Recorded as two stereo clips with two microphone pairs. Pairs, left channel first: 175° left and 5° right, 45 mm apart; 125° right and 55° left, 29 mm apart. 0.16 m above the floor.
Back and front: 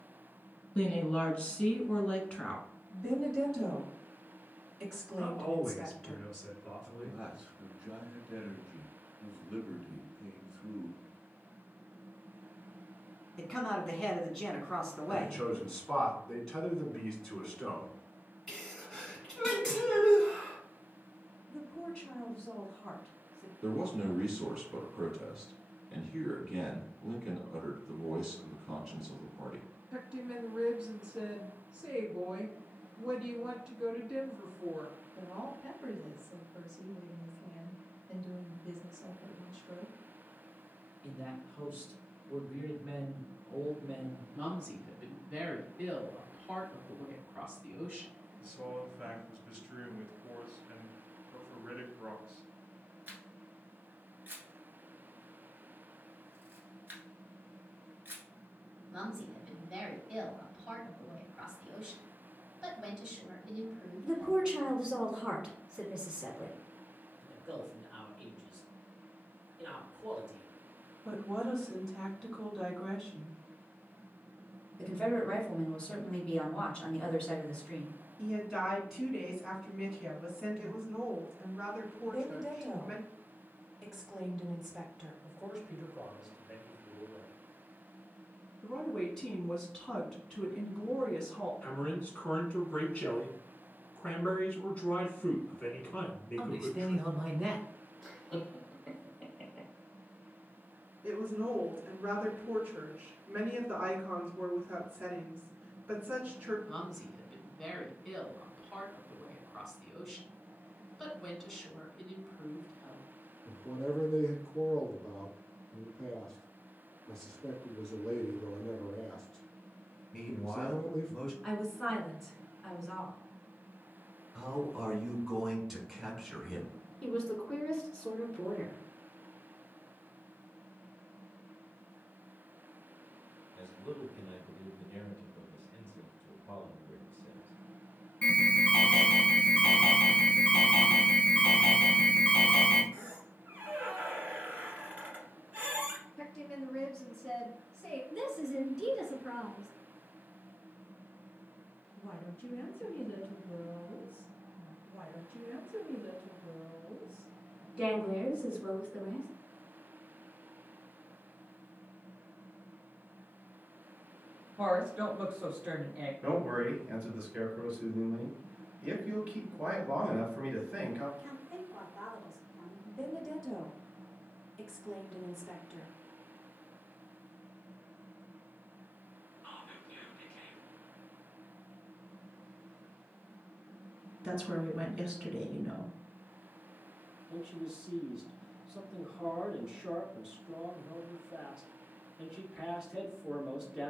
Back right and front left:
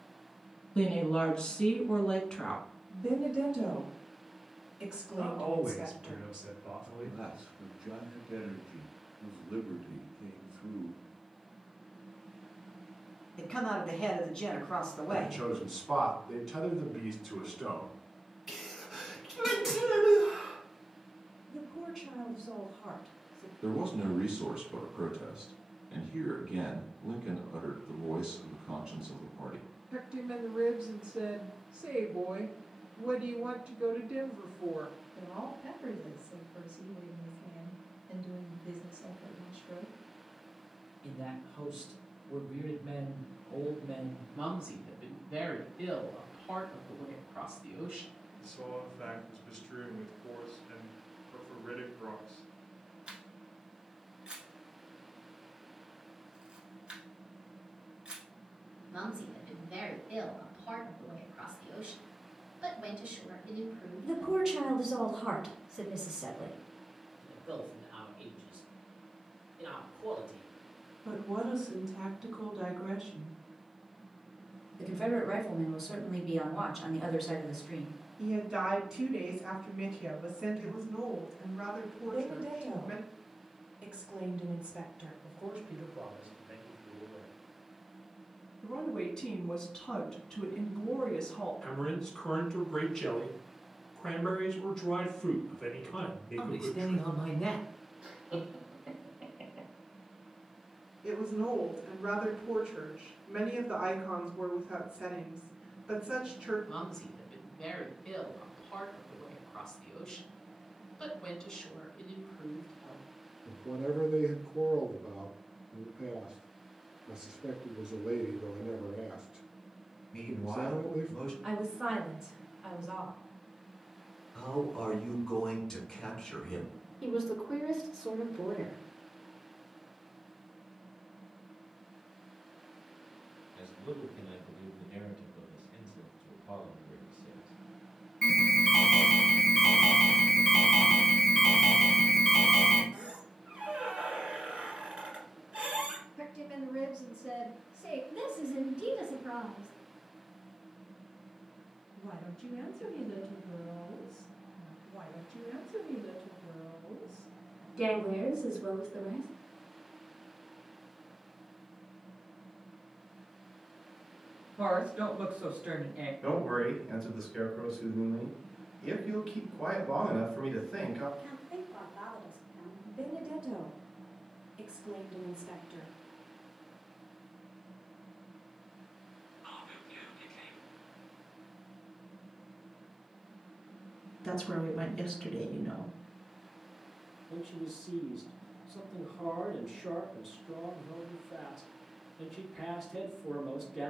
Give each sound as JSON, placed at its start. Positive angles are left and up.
{"t": 0.8, "sound": "a woman speaking", "azimuth_deg": -155, "distance_m": 1.2}
{"t": 2.9, "sound": "a woman speaking", "azimuth_deg": 95, "distance_m": 1.8}
{"t": 5.2, "sound": "a man speaking", "azimuth_deg": 90, "distance_m": 1.7}
{"t": 6.8, "sound": "a man speaking", "azimuth_deg": 45, "distance_m": 1.2}
{"t": 13.4, "sound": "a man speaking", "azimuth_deg": -120, "distance_m": 1.2}
{"t": 15.1, "sound": "a man speaking", "azimuth_deg": 110, "distance_m": 1.3}
{"t": 18.5, "sound": "a sneeze", "azimuth_deg": 105, "distance_m": 1.6}
{"t": 21.5, "sound": "a woman speaking", "azimuth_deg": 115, "distance_m": 1.1}
{"t": 23.6, "sound": "a man speaking", "azimuth_deg": 70, "distance_m": 1.6}
{"t": 29.9, "sound": "a woman speaking", "azimuth_deg": 45, "distance_m": 1.3}
{"t": 35.1, "sound": "a woman speaking", "azimuth_deg": 90, "distance_m": 1.7}
{"t": 41.0, "sound": "a man speaking", "azimuth_deg": 20, "distance_m": 1.5}
{"t": 44.3, "sound": "a woman speaking", "azimuth_deg": 50, "distance_m": 1.9}
{"t": 48.4, "sound": "a man speaking", "azimuth_deg": -35, "distance_m": 1.2}
{"t": 53.1, "sound": "a camera shutter", "azimuth_deg": 15, "distance_m": 1.1}
{"t": 58.9, "sound": "a woman speaking", "azimuth_deg": 65, "distance_m": 2.0}
{"t": 64.0, "sound": "a woman speaking", "azimuth_deg": 25, "distance_m": 1.2}
{"t": 67.2, "sound": "a man speaking", "azimuth_deg": 70, "distance_m": 1.9}
{"t": 71.0, "sound": "a woman speaking", "azimuth_deg": 90, "distance_m": 1.1}
{"t": 74.8, "sound": "a woman speaking", "azimuth_deg": 130, "distance_m": 1.3}
{"t": 78.2, "sound": "a woman speaking", "azimuth_deg": 60, "distance_m": 1.2}
{"t": 80.6, "sound": "a woman speaking", "azimuth_deg": 40, "distance_m": 1.3}
{"t": 82.0, "sound": "a woman speaking", "azimuth_deg": 75, "distance_m": 1.8}
{"t": 85.2, "sound": "a man speaking", "azimuth_deg": 75, "distance_m": 1.8}
{"t": 88.6, "sound": "a woman speaking", "azimuth_deg": -130, "distance_m": 1.3}
{"t": 91.6, "sound": "a man speaking", "azimuth_deg": 170, "distance_m": 1.1}
{"t": 96.4, "sound": "a man speaking", "azimuth_deg": -65, "distance_m": 1.2}
{"t": 98.0, "sound": "laughter", "azimuth_deg": 80, "distance_m": 1.7}
{"t": 101.0, "sound": "a woman speaking", "azimuth_deg": 25, "distance_m": 1.6}
{"t": 106.7, "sound": "a woman speaking", "azimuth_deg": -105, "distance_m": 1.0}
{"t": 113.5, "sound": "a man speaking", "azimuth_deg": 95, "distance_m": 1.9}
{"t": 120.1, "sound": "a man speaking", "azimuth_deg": -125, "distance_m": 1.2}
{"t": 121.4, "sound": "a woman speaking", "azimuth_deg": 85, "distance_m": 1.2}
{"t": 124.3, "sound": "a man speaking", "azimuth_deg": -85, "distance_m": 1.2}
{"t": 127.0, "sound": "a woman speaking", "azimuth_deg": 110, "distance_m": 1.3}
{"t": 133.5, "sound": "a man speaking", "azimuth_deg": 10, "distance_m": 2.0}
{"t": 138.2, "sound": "an alarm", "azimuth_deg": 150, "distance_m": 0.7}
{"t": 142.9, "sound": "a squeak", "azimuth_deg": 35, "distance_m": 1.5}
{"t": 146.2, "sound": "a woman speaking", "azimuth_deg": 90, "distance_m": 1.9}
{"t": 148.1, "sound": "a woman speaking", "azimuth_deg": 65, "distance_m": 1.4}
{"t": 152.0, "sound": "a woman speaking", "azimuth_deg": 150, "distance_m": 1.8}
{"t": 154.8, "sound": "a woman speaking", "azimuth_deg": -45, "distance_m": 1.3}
{"t": 157.8, "sound": "a woman speaking", "azimuth_deg": 5, "distance_m": 1.7}
{"t": 164.6, "sound": "a woman speaking", "azimuth_deg": 50, "distance_m": 1.7}
{"t": 166.2, "sound": "a man speaking", "azimuth_deg": -25, "distance_m": 1.5}
{"t": 171.2, "sound": "a woman speaking", "azimuth_deg": 80, "distance_m": 1.7}
{"t": 172.8, "sound": "a woman speaking", "azimuth_deg": 85, "distance_m": 1.6}
{"t": 179.4, "sound": "whispering", "azimuth_deg": 165, "distance_m": 1.2}
{"t": 184.2, "sound": "a woman speaking", "azimuth_deg": -45, "distance_m": 1.5}
{"t": 187.3, "sound": "a man speaking", "azimuth_deg": -5, "distance_m": 1.4}